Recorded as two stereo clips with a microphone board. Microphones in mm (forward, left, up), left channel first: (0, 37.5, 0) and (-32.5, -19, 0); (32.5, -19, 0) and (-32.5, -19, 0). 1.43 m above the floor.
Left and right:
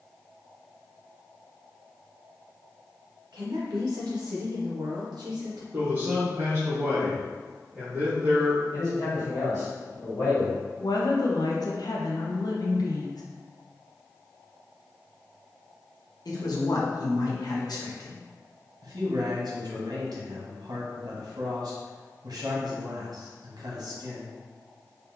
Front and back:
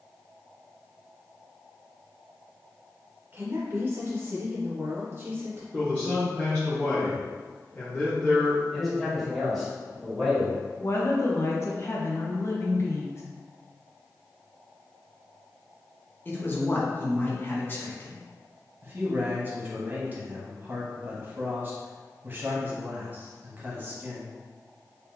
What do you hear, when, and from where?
3.3 s a woman speaking: 115° right, 0.7 m
5.7 s a man speaking: 65° right, 1.1 m
8.7 s a man speaking: 85° left, 1.9 m
10.8 s a woman speaking: 45° left, 0.8 m
16.2 s a man speaking: 55° left, 0.9 m
18.8 s a man speaking: 120° right, 0.9 m